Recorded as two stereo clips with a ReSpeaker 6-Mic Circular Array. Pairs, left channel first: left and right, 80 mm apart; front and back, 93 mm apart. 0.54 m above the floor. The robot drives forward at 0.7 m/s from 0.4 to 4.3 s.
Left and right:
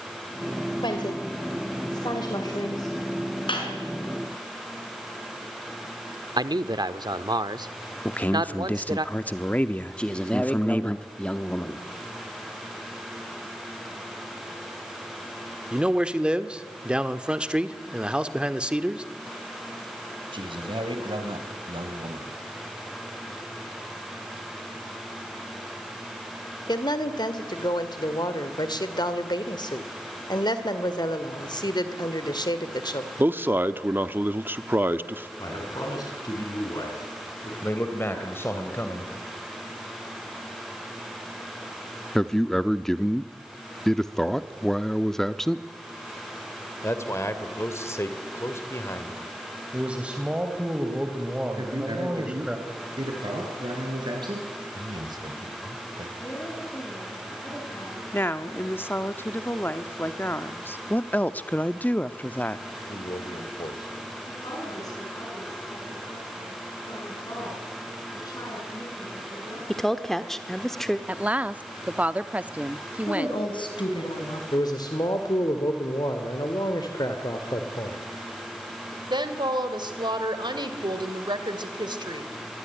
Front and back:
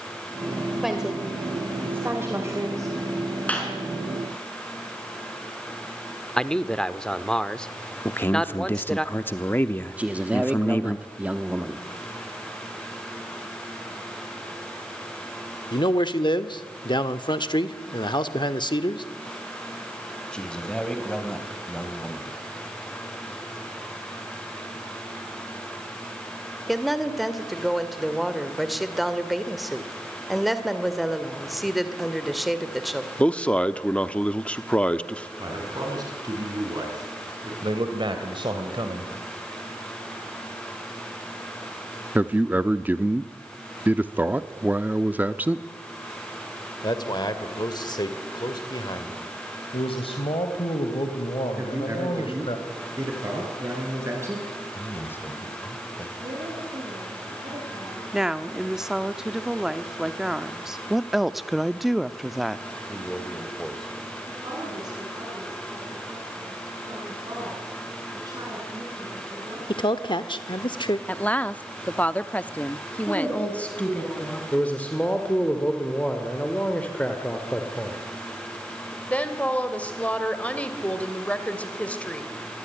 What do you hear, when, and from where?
0.8 s a woman speaking: 95° left, 2.5 m; by 3.0 s 130° left, 3 m
3.5 s a clap: 75° left, 6 m; by 3.7 s 80° left, 5.5 m
6.4 s a man speaking: 80° right, 1.1 m
8.1 s a man speaking: 45° left, 0.8 m
10.0 s a man speaking: 140° left, 1.3 m
15.7 s a man speaking: 15° right, 1.2 m
20.3 s a man speaking: 80° right, 3 m
26.7 s a woman speaking: 90° left, 2 m
33.2 s a man speaking: 65° right, 0.9 m
35.4 s a man speaking: 135° left, 7.5 m
37.6 s a man speaking: 150° left, 2.5 m
42.1 s a man speaking: 165° left, 0.6 m
46.8 s a man speaking: 40° left, 2 m
49.7 s a man speaking: 10° right, 2.5 m
51.6 s a man speaking: 120° right, 6.5 m
54.7 s a man speaking: 65° right, 2.5 m
56.2 s a woman speaking: 150° left, 9 m
58.1 s a woman speaking: 105° left, 1.0 m
60.9 s a woman speaking: 100° left, 0.6 m
62.9 s a man speaking: 85° left, 2.5 m
64.3 s a woman speaking: 135° left, 8.5 m
69.7 s a woman speaking: 5° left, 1.2 m
71.1 s a woman speaking: 50° right, 0.7 m
73.1 s a woman speaking: 75° left, 4.5 m
74.5 s a man speaking: 75° left, 2 m
79.1 s a woman speaking: 75° right, 2.5 m